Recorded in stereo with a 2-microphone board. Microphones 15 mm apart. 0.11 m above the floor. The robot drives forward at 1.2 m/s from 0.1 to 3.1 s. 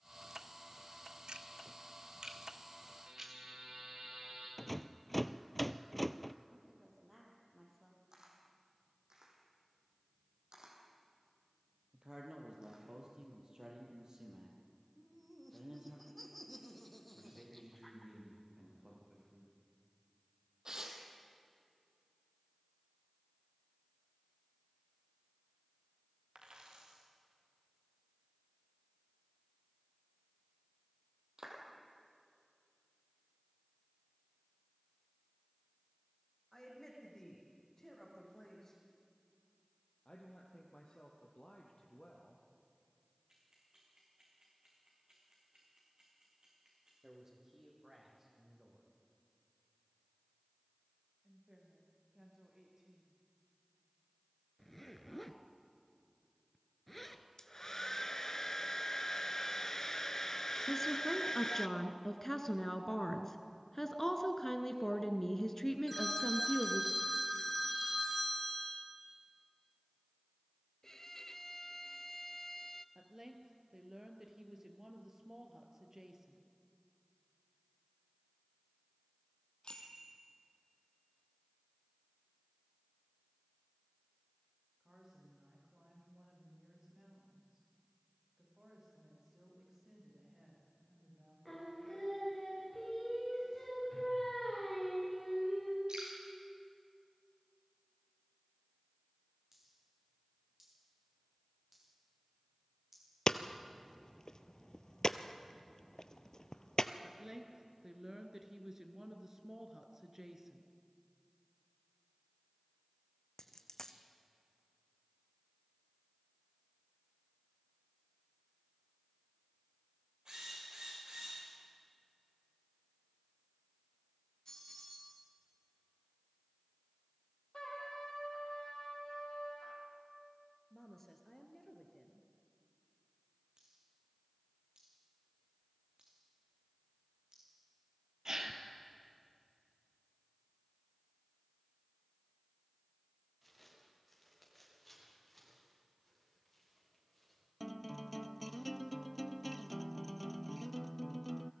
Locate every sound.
1.3 s ticking: 80° right, 1.1 m; by 3.3 s 30° right (ahead or behind), 2.5 m
3.1 s a buzzer: 65° right (ahead or behind), 6 m
4.6 s a rattle: 5° left (ahead or behind), 0.5 m
6.4 s a woman speaking: 5° right (ahead or behind), 4 m
8.1 s a camera shutter: 45° right (ahead or behind), 4 m
11.9 s a man speaking: 55° right (ahead or behind), 3 m
15.0 s laughter: 10° left (ahead or behind), 4 m
17.1 s a man speaking: 35° right (ahead or behind), 8.5 m
20.6 s tearing paper: 45° right (ahead or behind), 2.5 m
26.4 s a dropped coin: 70° right (ahead or behind), 5 m
31.4 s a clap: 50° right (ahead or behind), 4 m
36.5 s a man speaking: 25° left (ahead or behind), 6.5 m
40.0 s a man speaking: 65° left (ahead or behind), 2.5 m
43.3 s ticking: 45° right (ahead or behind), 6.5 m
47.0 s a man speaking: 30° right (ahead or behind), 6 m
51.2 s a woman speaking: 35° right (ahead or behind), 6 m
54.6 s a zipper: 10° left (ahead or behind), 1.1 m
57.4 s a hair dryer: 35° left (ahead or behind), 0.8 m
60.7 s a woman speaking: 20° left (ahead or behind), 1.4 m
65.9 s a phone ringing: 10° left (ahead or behind), 4.5 m
70.8 s a violin: 25° left (ahead or behind), 0.7 m
73.0 s a woman speaking: 30° right (ahead or behind), 2.5 m
79.6 s a bicycle bell: 65° left (ahead or behind), 2.5 m
84.8 s a woman speaking: 50° right (ahead or behind), 9.5 m
91.5 s singing: 5° left (ahead or behind), 8 m
95.9 s dripping: 70° right (ahead or behind), 7 m
99.5 s a dropped coin: 15° right (ahead or behind), 9 m
103.3 s hammering: 50° left (ahead or behind), 0.8 m
107.0 s a woman speaking: 30° right (ahead or behind), 1.9 m
113.4 s a dropped coin: 45° left (ahead or behind), 1.4 m
120.2 s a drill: 60° right (ahead or behind), 7.5 m
124.5 s a bell: 35° left (ahead or behind), 9 m
127.5 s a trumpet: 65° left (ahead or behind), 4.5 m
130.7 s a woman speaking: 20° left (ahead or behind), 2.5 m
133.6 s a dropped coin: 75° right (ahead or behind), 4.5 m
138.2 s a gasp: 40° right (ahead or behind), 1.9 m
143.4 s footsteps: 5° left (ahead or behind), 6.5 m; by 147.4 s 15° left (ahead or behind), 9 m
147.6 s a guitar: 5° left (ahead or behind), 0.7 m